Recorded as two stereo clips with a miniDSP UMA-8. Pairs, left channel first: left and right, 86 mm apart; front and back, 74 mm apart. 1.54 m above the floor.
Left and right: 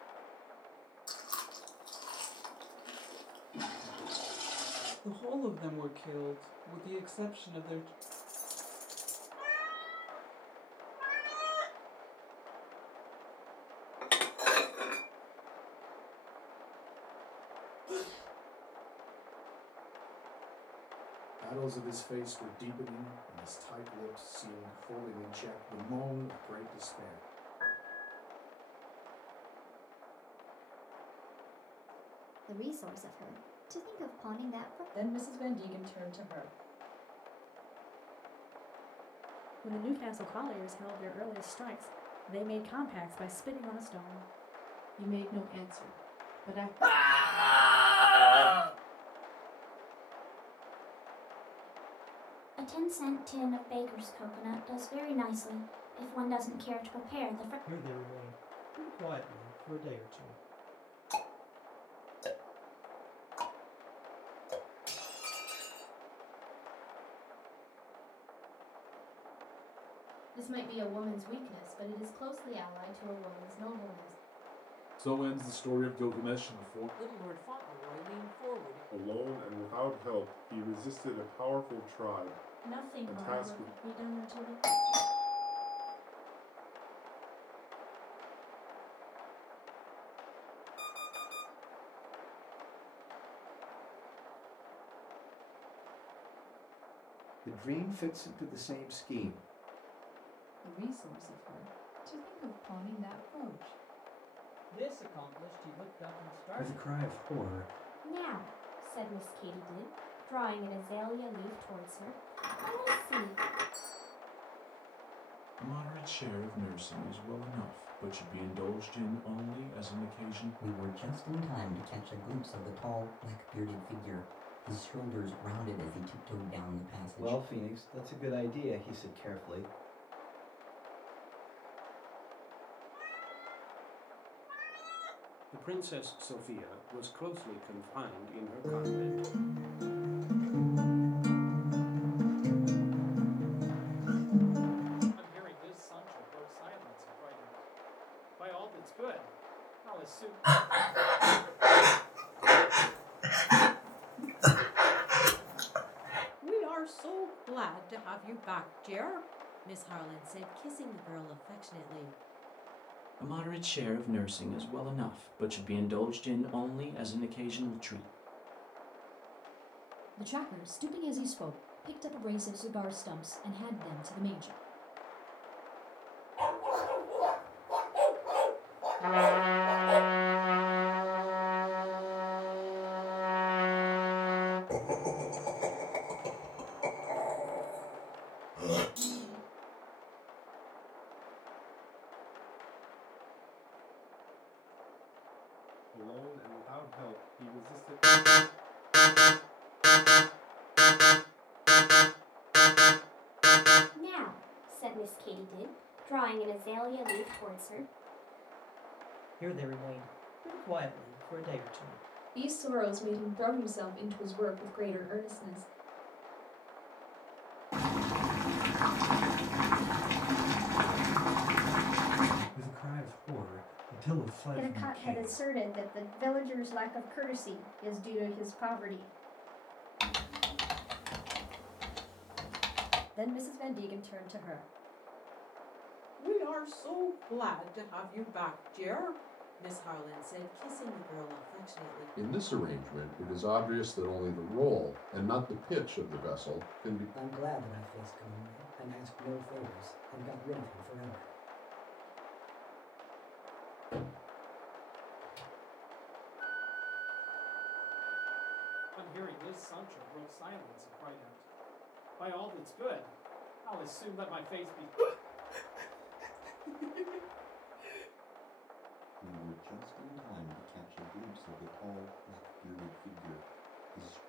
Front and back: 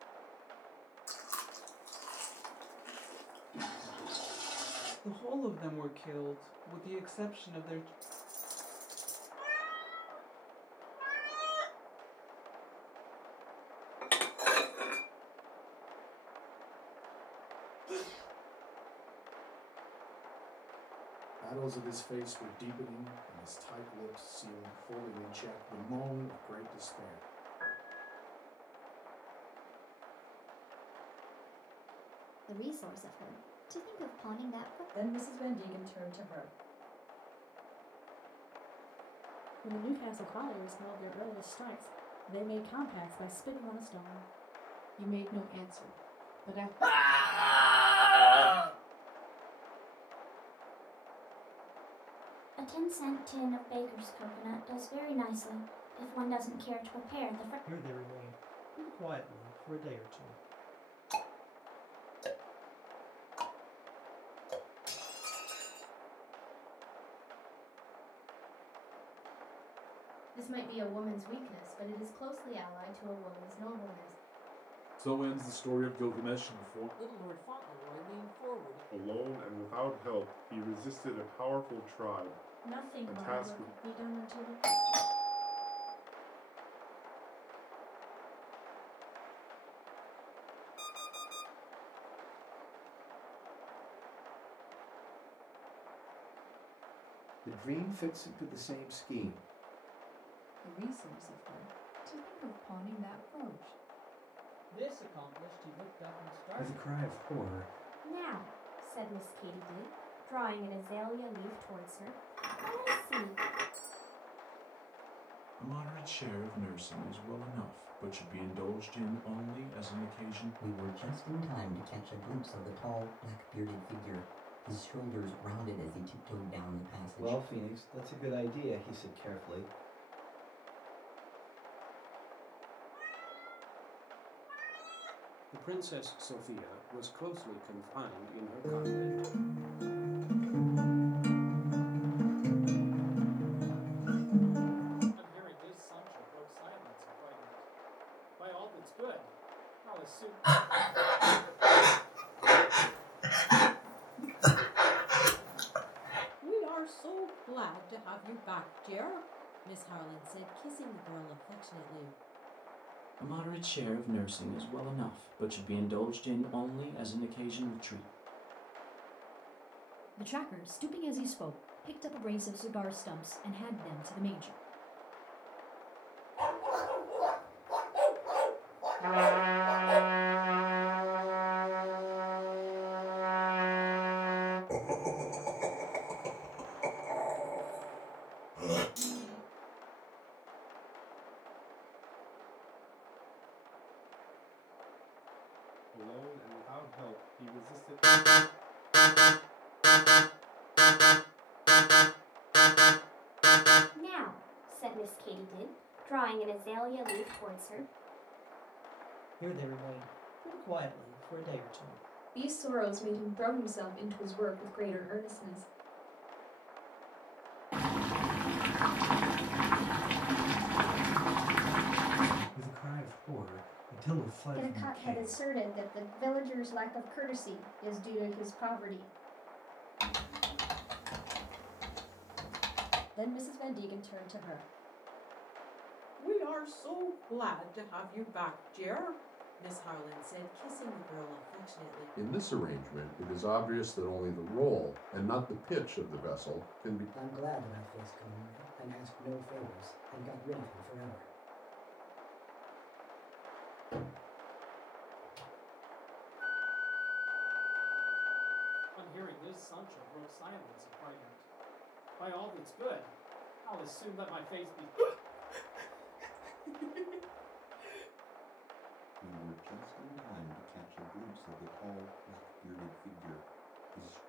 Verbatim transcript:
The whole of them were killed, with the exception of their... Battles of his face were deepening, and his tight lips seemed holding in check the moan of great despair. The resource of her. To think of pawning that for... Then Missus Van Degen turned to her. When the Newcastle colliers held their earliest strikes, they made compacts by spitting on a stone. You made no answer, but I... Ah! A ten-cent tin of baker's coconut does very nicely if one doesn't care to prepare the fr- Here they remained, quietly, for a day or two. This might be a woman's weakness, but it is closely allied to a woman's nobleness. So ends the story of Gilgamesh and the four. Little Lord Fauntleroy leaned forward. Alone and without help, he resisted a powerful tribe. Nothing, however, could be done until the... The dream fits into the same scheme. The resource of her. To think of pawning that brooch. This accomplished, he looked up and started. With a cry of horror. Now, said Miss Katydid, drawing an azalea leaf towards her. Let us see. A moderate share of nursing is well enough, but should be indulged in only as an occasion. We were just in time to catch a glimpse of the tall, black-bearded figure, his shoulders rounded as he tiptoed down the passage. Well, Phoenix, that's a good idea, he said carefully. The Princess Sophia was closely confined in her convent. I'm hearing his sons are both silence and frightened. By all that's good, how is soon... We are so glad to have you back, dear, Miss Harlan said, kissing the girl affectionately. A moderate share of nursing is well enough, but should be indulged in only as an occasional treat. The tracker, stooping as he spoke, picked up a brace of cigar stumps and handed them to the Major. Alone and without help, he resisted... Now, said Miss Katydid, drawing an azalea leaf towards her. Here they remained, pretty quietly, for a day or two. These sorrows made him throw himself into his work with greater earnestness. With a cry of horror, Attila fled. Kennicott had asserted that the villager's lack of courtesy is due to his poverty. Then Missus Van Degen turned to her. We are so glad to have you back, dear, Miss Harlan said, kissing the girl affectionately. In this arrangement, it is obvious that only the roll, and not the pitch of the vessel, can be... I'm glad that I faced Conway and asked no favors, and got rid of him forever. On hearing this, Sancho broke silence and frightened. By all that's good, I'll as soon let my face be... We were just in time to catch a glimpse of the tall, black-bearded figure, his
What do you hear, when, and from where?
1.1 s chewing: 60° left, 0.5 m
3.5 s a toilet flushing: 25° left, 2.5 m
5.0 s a woman speaking: 75° right, 0.9 m
8.0 s keys jangling: 175° left, 0.8 m
9.4 s a cat meowing: 40° right, 1.4 m
14.0 s dishes clattering: 40° left, 0.6 m
17.9 s a sneeze: 80° right, 1.3 m
21.4 s a man speaking: 45° right, 1.1 m
27.6 s a piano: 60° left, 1.9 m
32.5 s a woman speaking: 35° right, 0.6 m
34.9 s a woman speaking: 115° right, 1.0 m
39.6 s a woman speaking: straight ahead, 0.7 m
45.0 s a woman speaking: 20° left, 1.1 m
46.8 s a scream: 40° left, 1.7 m
52.6 s a woman speaking: straight ahead, 1.3 m
57.7 s a man speaking: 100° left, 0.8 m
61.1 s ticking: 70° left, 0.8 m
64.9 s dishes clattering: 25° left, 1.6 m
70.3 s a woman speaking: 50° right, 1.4 m
75.0 s a man speaking: 50° left, 1.1 m
77.0 s a woman speaking: straight ahead, 0.9 m
78.9 s a man speaking: 105° right, 0.7 m
82.6 s a woman speaking: 35° left, 1.6 m
84.6 s a doorbell: 65° left, 0.6 m
90.8 s an alarm clock: 30° left, 1.8 m
97.5 s a man speaking: 40° left, 0.9 m
100.6 s a woman speaking: 45° left, 2 m
104.7 s a man speaking: 160° left, 0.6 m
106.6 s a man speaking: 20° left, 0.8 m
108.0 s a woman speaking: 130° left, 0.6 m
112.4 s a dropped coin: 65° right, 1.5 m
113.7 s a bell: 5° left, 1.9 m
115.6 s a man speaking: 50° left, 1.9 m
120.6 s a man speaking: 25° left, 2.5 m
127.2 s a man speaking: 15° left, 1.7 m
132.9 s a cat meowing: 45° right, 1.1 m
135.5 s a man speaking: 150° right, 0.6 m
138.6 s a guitar: 60° right, 0.7 m
145.2 s a man speaking: 170° right, 0.7 m
150.4 s breathing: 35° right, 0.5 m
156.4 s a woman speaking: 5° right, 0.6 m
163.2 s a man speaking: 5° right, 1.0 m
170.2 s a woman speaking: 70° right, 0.6 m
176.4 s a dog barking: 20° left, 2.5 m
179.0 s a trumpet: 140° right, 1.6 m
184.7 s laughter: 55° left, 1.4 m
189.0 s a clunk: 90° right, 0.6 m
195.9 s a man speaking: 50° left, 2 m
198.0 s an alarm: straight ahead, 1.4 m
203.9 s a woman speaking: 75° left, 1.3 m
207.1 s a clink: 55° left, 2 m
209.4 s a man speaking: 15° right, 1.0 m
212.3 s a woman speaking: 60° right, 1.3 m
217.7 s boiling: 120° right, 0.6 m
222.6 s a man speaking: 35° left, 2.5 m
224.6 s a woman speaking: 25° left, 1.0 m
230.0 s typing on a keyboard: 5° left, 0.6 m
233.2 s a woman speaking: 20° right, 0.8 m
236.2 s a woman speaking: 40° left, 1.6 m
242.2 s a man speaking: 50° right, 0.9 m
247.1 s a man speaking: 20° left, 2 m
253.9 s a cupboard door: 25° left, 2 m
256.4 s a flute: 60° left, 2 m
259.0 s a man speaking: 30° left, 1.0 m
265.0 s a giggle: 65° left, 1.7 m
269.2 s a man speaking: 120° right, 1.0 m